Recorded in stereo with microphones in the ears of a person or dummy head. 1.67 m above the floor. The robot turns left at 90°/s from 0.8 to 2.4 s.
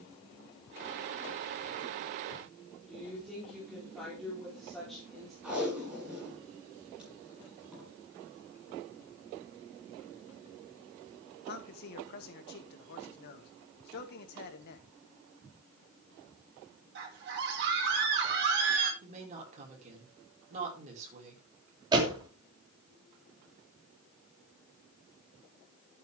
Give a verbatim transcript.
Do you think you can find her with such instinct? Tom could see her pressing her cheek to the horse's nose, stroking its head and neck. You may not come again. Not in this way.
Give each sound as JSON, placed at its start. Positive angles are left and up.
{"t": 2.9, "sound": "a woman speaking", "side_deg": 0, "distance_m": 4.5}
{"t": 5.4, "sound": "tape being pulled", "side_deg": -10, "distance_m": 7.5}
{"t": 11.5, "sound": "a man speaking", "side_deg": 60, "distance_m": 2.0}
{"t": 16.9, "sound": "a scream", "side_deg": -65, "distance_m": 4.5}
{"t": 19.0, "sound": "a woman speaking", "side_deg": -45, "distance_m": 5.0}
{"t": 21.9, "sound": "a door slam", "side_deg": -30, "distance_m": 3.0}